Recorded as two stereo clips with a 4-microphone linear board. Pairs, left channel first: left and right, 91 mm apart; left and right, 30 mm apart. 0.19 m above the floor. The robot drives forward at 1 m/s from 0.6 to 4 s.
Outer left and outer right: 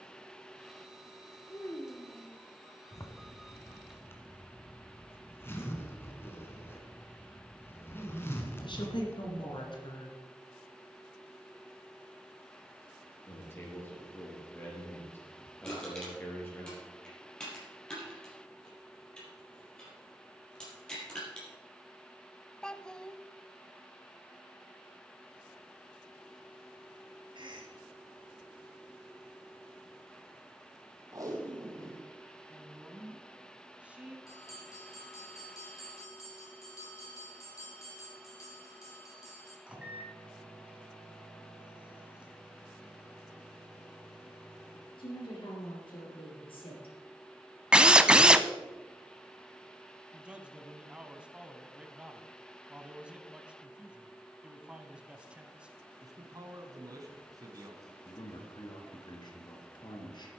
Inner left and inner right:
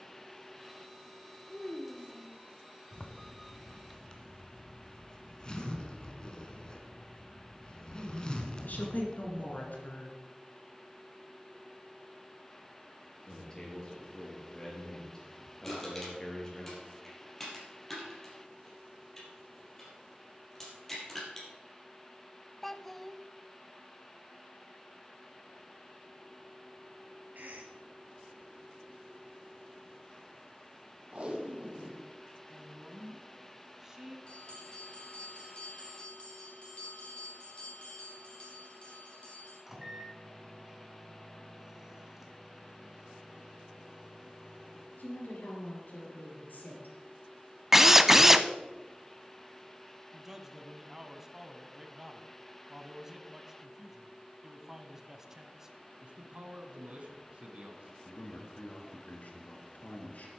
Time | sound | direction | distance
1.5 | a child speaking | 30° left (ahead or behind) | 1.8 m
2.9 | a zipper | 35° left (ahead or behind) | 1.1 m
8.6 | a woman speaking | 60° left (ahead or behind) | 2.5 m
13.3 | a man speaking | 25° left (ahead or behind) | 4.5 m
15.6 | crushing | 10° left (ahead or behind) | 5 m
22.6 | a child speaking | 10° left (ahead or behind) | 0.6 m
27.4 | a cough | 60° right (ahead or behind) | 3.5 m
31.1 | tape being pulled | 40° right (ahead or behind) | 1.9 m
32.5 | a woman speaking | 15° right (ahead or behind) | 1.6 m
34.3 | a bell | 35° left (ahead or behind) | 6 m
39.7 | a microwave | 15° right (ahead or behind) | 1.8 m
45.0 | a woman speaking | 70° left (ahead or behind) | 4.5 m
47.7 | a drill | 10° right (ahead or behind) | 0.6 m
50.1 | a man speaking | 10° right (ahead or behind) | 1.1 m
56.0 | a man speaking | 40° right (ahead or behind) | 1.8 m
58.0 | a man speaking | 50° left (ahead or behind) | 2.5 m